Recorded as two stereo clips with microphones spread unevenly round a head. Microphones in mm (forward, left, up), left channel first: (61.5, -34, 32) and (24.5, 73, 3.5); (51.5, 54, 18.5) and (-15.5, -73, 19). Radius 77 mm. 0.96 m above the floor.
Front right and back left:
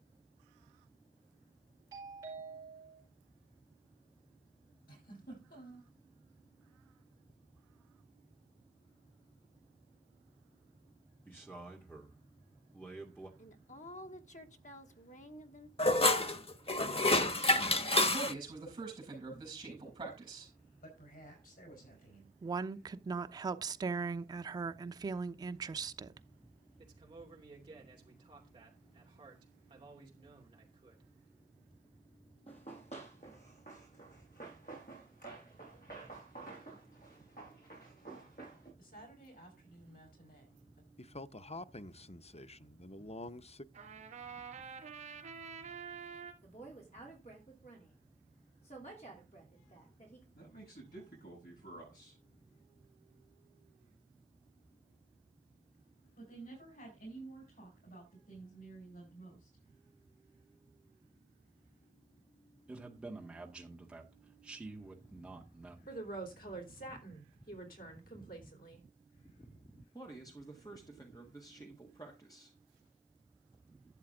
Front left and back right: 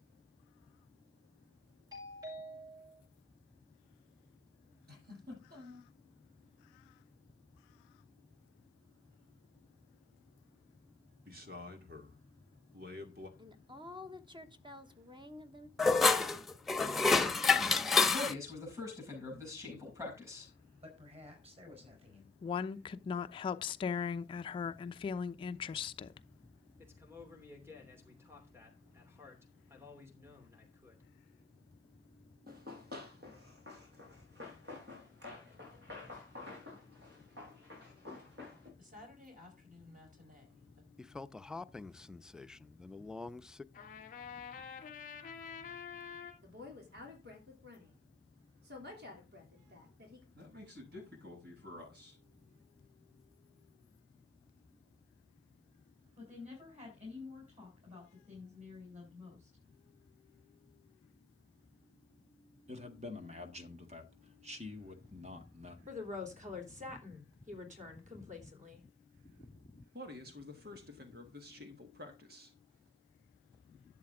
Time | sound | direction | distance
1.9 | a doorbell | 175° left | 7 m
4.9 | a giggle | 100° right | 9 m
11.2 | a man speaking | 150° right | 2 m
13.4 | a woman speaking | 70° right | 1.2 m
15.8 | dishes clattering | 30° right | 0.9 m
18.1 | a man speaking | 170° left | 6.5 m
20.8 | a man speaking | 70° right | 4.5 m
22.4 | a woman speaking | 105° left | 0.8 m
26.8 | a man speaking | 165° left | 3 m
32.5 | running footsteps | 105° right | 2 m
38.8 | a woman speaking | 85° right | 5 m
41.0 | a man speaking | 35° right | 0.6 m
43.7 | a trumpet | 100° left | 3 m
46.4 | a woman speaking | 120° right | 3 m
50.4 | a man speaking | 105° right | 9 m
56.2 | a woman speaking | 75° right | 6 m
62.7 | a man speaking | 170° right | 1.6 m
65.9 | a woman speaking | 80° right | 3 m
70.0 | a man speaking | 140° right | 1.5 m